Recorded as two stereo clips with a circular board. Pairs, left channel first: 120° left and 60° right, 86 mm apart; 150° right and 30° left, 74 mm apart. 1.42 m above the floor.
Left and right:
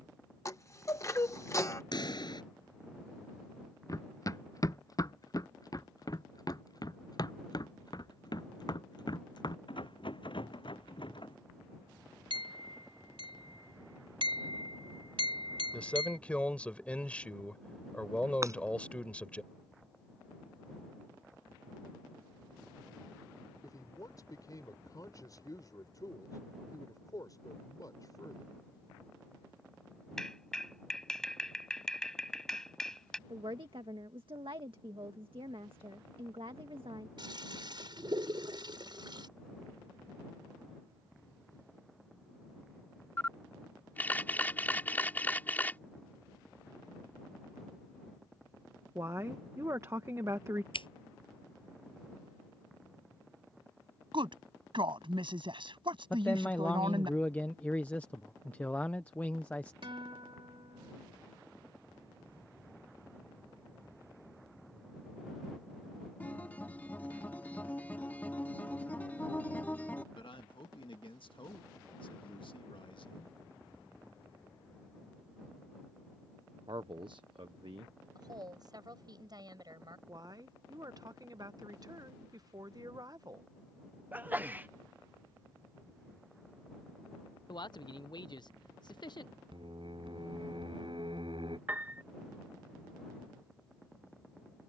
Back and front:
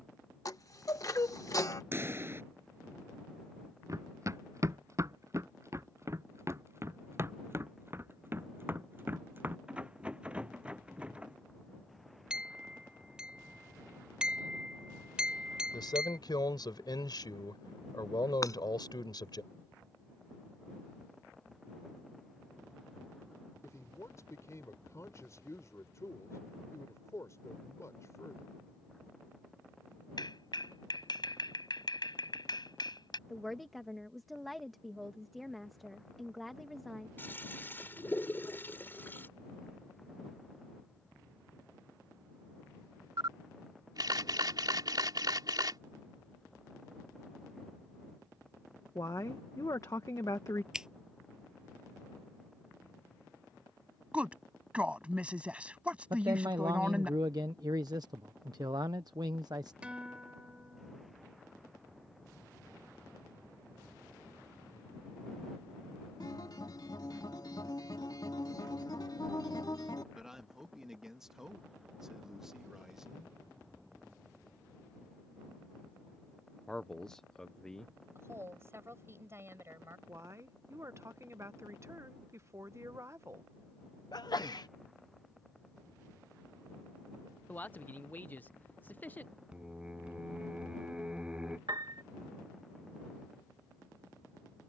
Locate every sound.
0.5 s a chime: 175° left
1.9 s a pop: 85° left
3.9 s running footsteps: 70° left; by 9.6 s 95° left
9.7 s a rattle: 105° left
12.3 s a clink: 45° right
15.7 s a man speaking: 165° right
18.4 s breaking glass: 110° right
23.6 s a man speaking: 165° left
30.2 s a clap: 155° right
33.3 s a woman speaking: 60° right
37.2 s a toilet flushing: 90° right
43.2 s a camera shutter: 50° left
49.0 s a woman speaking: 115° right
50.7 s scissors: 110° left
54.1 s a woman speaking: 45° right
56.1 s a man speaking: 50° left
59.8 s a guitar: 45° right
66.2 s a guitar: 170° right
70.1 s a man speaking: 115° left
76.7 s a man speaking: 70° right
78.2 s a woman speaking: 25° right
80.1 s a woman speaking: 20° right
84.1 s a sneeze: 130° right
87.5 s a man speaking: 145° left
89.5 s singing: 45° right
91.7 s a piano: 10° left